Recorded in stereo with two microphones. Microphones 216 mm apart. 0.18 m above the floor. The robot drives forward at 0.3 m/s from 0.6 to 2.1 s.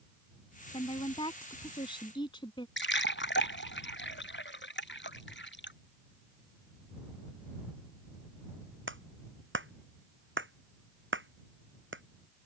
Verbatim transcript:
Then they went back to the position each had been.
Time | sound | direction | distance
0.7 | a woman speaking | 25° left (ahead or behind) | ?
2.8 | a splash | 55° left (ahead or behind) | ?
8.9 | a clap | 60° right (ahead or behind) | ?